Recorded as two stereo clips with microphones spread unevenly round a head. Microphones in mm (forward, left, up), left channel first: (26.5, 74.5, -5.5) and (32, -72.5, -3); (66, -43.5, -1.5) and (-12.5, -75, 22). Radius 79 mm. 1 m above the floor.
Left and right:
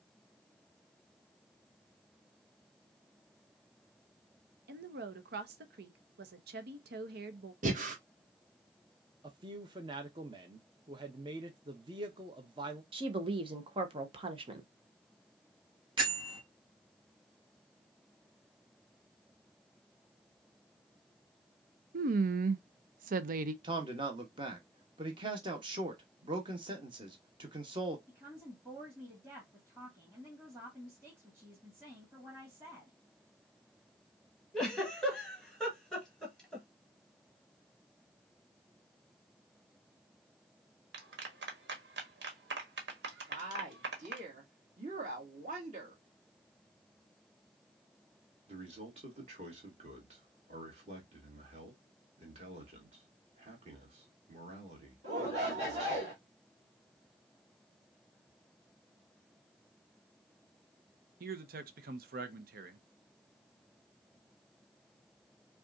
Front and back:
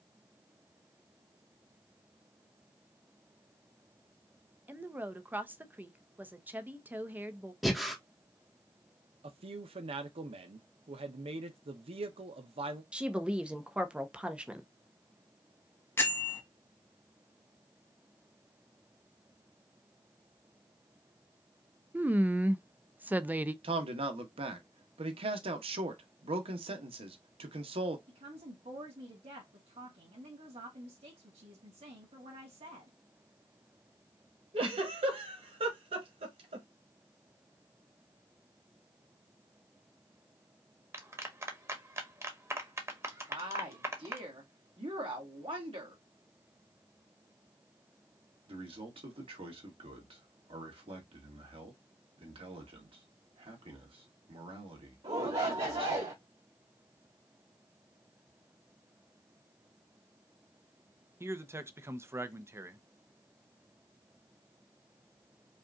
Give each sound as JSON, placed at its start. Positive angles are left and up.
{"t": 4.7, "sound": "a woman speaking", "azimuth_deg": -85, "distance_m": 0.9}
{"t": 7.6, "sound": "breathing", "azimuth_deg": -60, "distance_m": 1.2}
{"t": 9.2, "sound": "a man speaking", "azimuth_deg": -150, "distance_m": 0.7}
{"t": 12.9, "sound": "a woman speaking", "azimuth_deg": -65, "distance_m": 0.8}
{"t": 16.0, "sound": "a bell", "azimuth_deg": -30, "distance_m": 1.9}
{"t": 21.9, "sound": "a woman speaking", "azimuth_deg": -80, "distance_m": 0.5}
{"t": 23.6, "sound": "a man speaking", "azimuth_deg": -150, "distance_m": 1.0}
{"t": 28.1, "sound": "a woman speaking", "azimuth_deg": -165, "distance_m": 1.9}
{"t": 34.5, "sound": "a giggle", "azimuth_deg": 180, "distance_m": 1.1}
{"t": 40.9, "sound": "a clap", "azimuth_deg": -95, "distance_m": 1.5}
{"t": 43.3, "sound": "a woman speaking", "azimuth_deg": -135, "distance_m": 1.9}
{"t": 48.5, "sound": "a man speaking", "azimuth_deg": -145, "distance_m": 1.9}
{"t": 55.0, "sound": "a shout", "azimuth_deg": -140, "distance_m": 1.8}
{"t": 61.2, "sound": "a man speaking", "azimuth_deg": -90, "distance_m": 0.8}